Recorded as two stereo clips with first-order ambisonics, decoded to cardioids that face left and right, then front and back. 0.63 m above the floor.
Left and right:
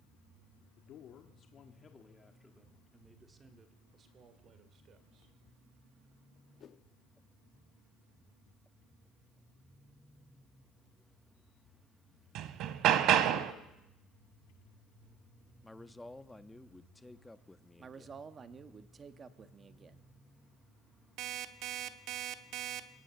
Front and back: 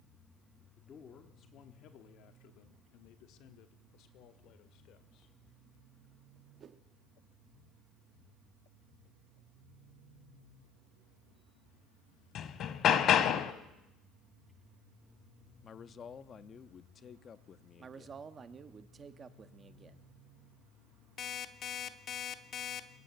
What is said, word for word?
The door swung heavily after them, and they descended a small flight of steps. My resolve I knew would take up with me again. My resolve I knew would take up with me again.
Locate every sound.
0.8 s a man speaking: 60° left, 1.4 m; by 5.3 s 40° right, 2.5 m
6.6 s a whoosh: 135° left, 0.7 m
12.3 s hammering: 50° right, 1.0 m
15.6 s a man speaking: 10° left, 0.5 m
17.8 s a man speaking: 135° right, 0.7 m
21.2 s an alarm clock: 55° right, 0.9 m